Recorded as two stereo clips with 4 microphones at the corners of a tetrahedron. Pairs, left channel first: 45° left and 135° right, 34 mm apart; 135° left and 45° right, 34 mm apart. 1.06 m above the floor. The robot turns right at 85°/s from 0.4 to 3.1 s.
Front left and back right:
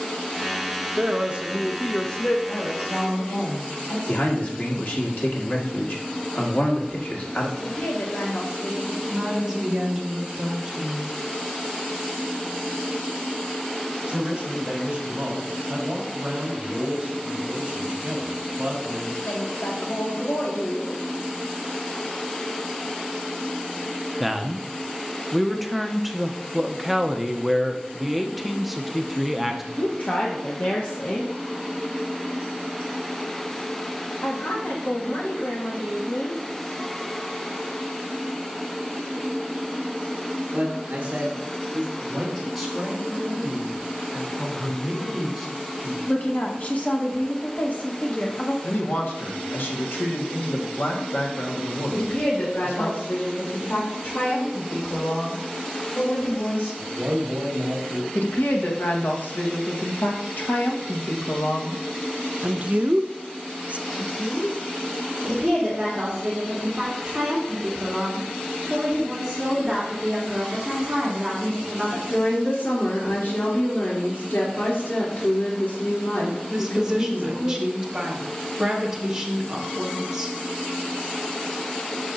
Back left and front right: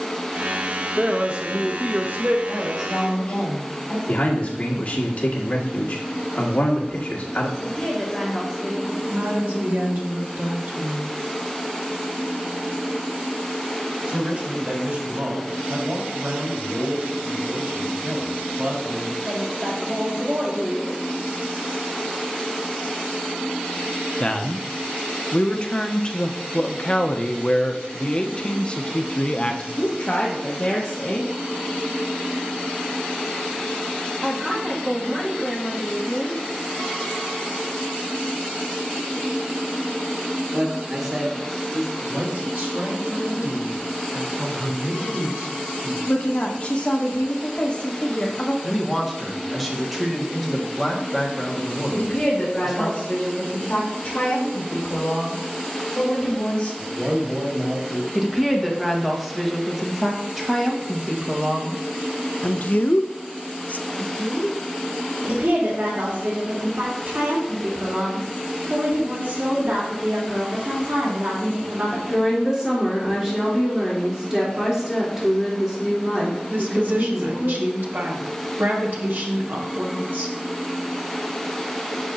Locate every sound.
1.0 s a man speaking: 115° right, 1.2 m; by 2.4 s straight ahead, 1.2 m
2.5 s a woman speaking: 15° left, 3 m; by 4.0 s 70° left, 3 m
4.1 s a man speaking: 90° left, 1.9 m
7.6 s a woman speaking: 35° left, 2 m
9.1 s a woman speaking: 50° right, 2.5 m
14.1 s a man speaking: 75° right, 3.5 m
19.2 s a woman speaking: 20° left, 2.0 m
24.2 s a man speaking: 145° left, 0.6 m
29.8 s a woman speaking: 85° left, 1.1 m
34.2 s a woman speaking: 35° left, 1.9 m
40.5 s a man speaking: 85° right, 1.2 m
42.0 s a man speaking: 45° right, 3.5 m
46.1 s a woman speaking: 85° left, 1.4 m
48.6 s a man speaking: 45° left, 1.6 m
51.9 s a woman speaking: 65° left, 3.5 m
56.8 s a man speaking: 100° right, 1.4 m
58.1 s a woman speaking: 40° left, 1.4 m
62.4 s a man speaking: straight behind, 0.6 m
63.9 s a man speaking: 35° right, 3.5 m
65.2 s a woman speaking: 60° right, 3 m
72.1 s a woman speaking: 30° left, 3 m
76.5 s a woman speaking: 60° right, 1.7 m